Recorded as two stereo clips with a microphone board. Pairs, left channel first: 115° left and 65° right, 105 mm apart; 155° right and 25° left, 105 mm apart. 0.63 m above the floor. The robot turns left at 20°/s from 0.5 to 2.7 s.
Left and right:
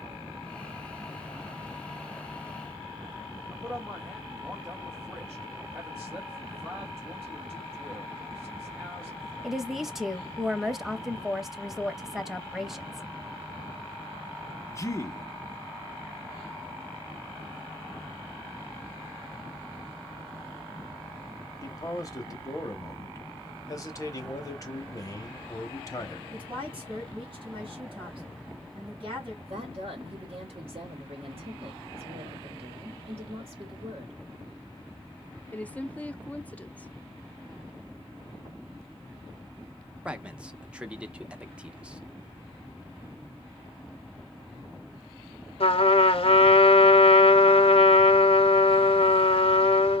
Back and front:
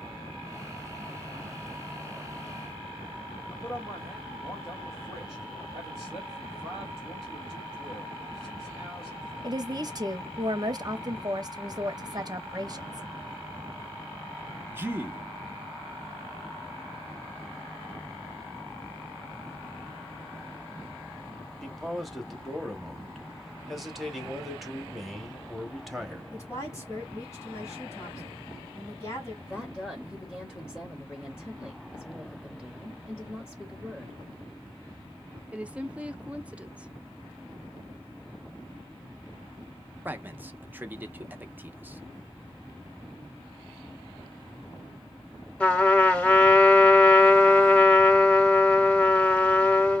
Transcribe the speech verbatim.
I put on my hat and walked out refreshed, having slept from five twenty until twelve, six hours. It is these two who are most often forced to resort to such operations. Gee. He paused at the door a moment, hesitating whether to remain or retire. His wide skirt reached to my shoe tops. When he gathered that done, he began to examine the ring and tinker, as he had been doing, and did not speak a word. It is simply a coincidence. Fragments attributed to Epictetus.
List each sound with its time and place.
3.5 s a man speaking: 135° right, 2.5 m
9.4 s a woman speaking: 15° left, 0.8 m
14.7 s a man speaking: 75° left, 0.9 m
21.6 s a man speaking: 110° left, 1.1 m
26.3 s a woman speaking: 110° right, 3.5 m
29.4 s a woman speaking: 75° right, 1.3 m
35.5 s a woman speaking: 70° left, 0.5 m
40.0 s a man speaking: 10° right, 0.5 m
45.6 s a trumpet: 125° left, 0.7 m